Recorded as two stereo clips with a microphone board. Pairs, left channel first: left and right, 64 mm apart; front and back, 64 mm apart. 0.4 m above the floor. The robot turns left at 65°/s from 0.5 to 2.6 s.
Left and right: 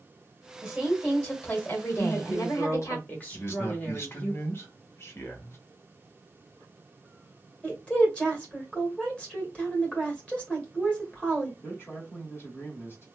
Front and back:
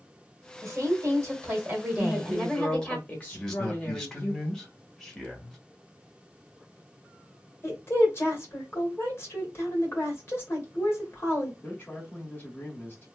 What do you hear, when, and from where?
0.6 s a woman speaking: 160° right, 1.6 m; by 3.0 s 70° left, 1.6 m
2.0 s a woman speaking: 85° left, 0.9 m; by 4.3 s 45° left, 0.9 m
3.3 s a man speaking: 75° left, 0.9 m
7.6 s a woman speaking: 25° left, 1.7 m
11.6 s a man speaking: 50° left, 1.6 m